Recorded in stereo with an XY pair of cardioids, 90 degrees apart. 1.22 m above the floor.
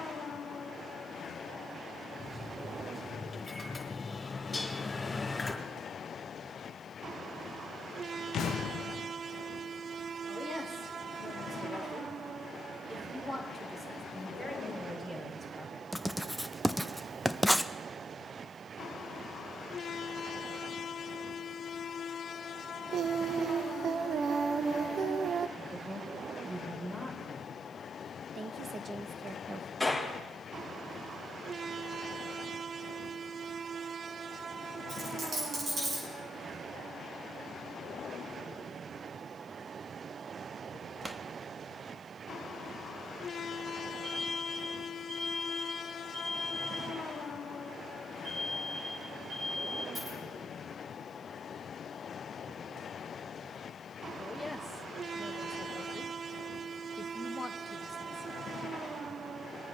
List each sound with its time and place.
2.2 s a microwave: 25° left, 4.5 m
4.5 s dishes clattering: 20° left, 3.5 m
8.3 s an explosion: 70° left, 0.8 m
10.3 s a woman speaking: 20° right, 3.5 m
14.1 s a woman speaking: 30° right, 6 m
15.9 s writing: 5° right, 0.6 m
22.9 s singing: 60° right, 0.6 m
25.6 s a woman speaking: 25° right, 3.5 m
28.4 s a woman speaking: 40° right, 0.9 m
29.8 s a gunshot: straight ahead, 4 m
34.9 s a dropped coin: 55° right, 5 m
41.0 s a pop: 25° right, 1.1 m
44.0 s an alarm: 55° right, 3.5 m
50.0 s a dropped coin: 45° right, 7.5 m
54.2 s a woman speaking: 15° left, 1.2 m